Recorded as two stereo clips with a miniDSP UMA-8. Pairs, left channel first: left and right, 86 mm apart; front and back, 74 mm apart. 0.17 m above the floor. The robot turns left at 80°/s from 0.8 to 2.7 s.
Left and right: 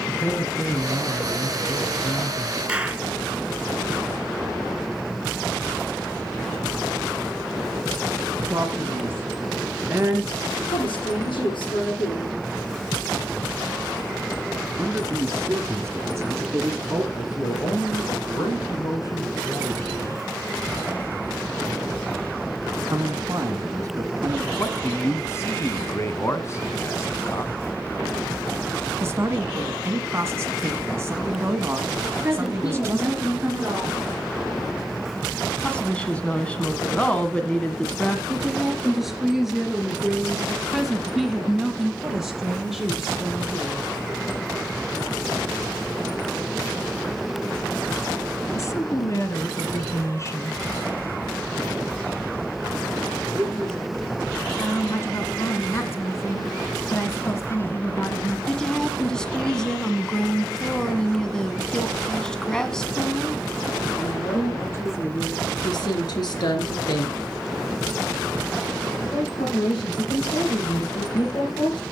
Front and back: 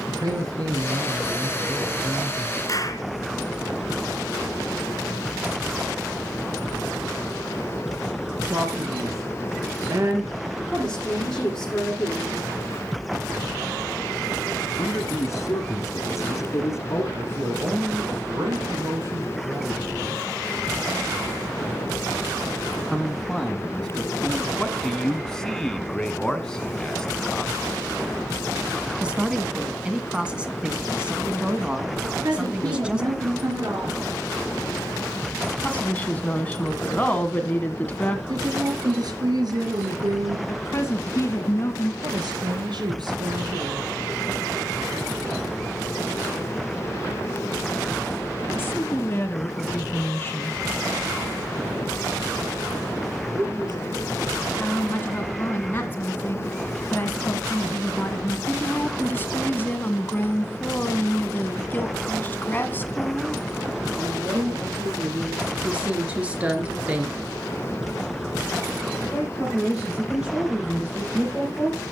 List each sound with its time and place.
0.1 s a man speaking: 160° left, 3 m; by 2.6 s 15° left, 3 m
2.7 s a clap: 15° right, 1.6 m
8.5 s a man speaking: 150° right, 3.5 m
10.7 s a woman speaking: 80° left, 8.5 m
14.8 s a man speaking: 25° right, 1.6 m
17.1 s a man speaking: 135° left, 5 m
22.9 s a man speaking: 90° right, 1.6 m
24.6 s a man speaking: 75° left, 1.3 m
29.0 s a man speaking: 115° right, 1.9 m
32.0 s a woman speaking: 165° right, 3 m
35.6 s a woman speaking: 35° left, 1.6 m
38.3 s a woman speaking: 175° right, 2.5 m
40.5 s a woman speaking: straight ahead, 1.3 m
42.0 s a woman speaking: 175° right, 5.5 m
48.5 s a woman speaking: 50° left, 1.6 m
53.2 s a man speaking: 175° left, 8.5 m
54.6 s a woman speaking: 50° left, 2 m
58.5 s a woman speaking: 20° left, 1.3 m
64.0 s a woman speaking: 150° left, 5 m
65.6 s a woman speaking: 110° left, 3 m
69.0 s a woman speaking: 100° left, 5.5 m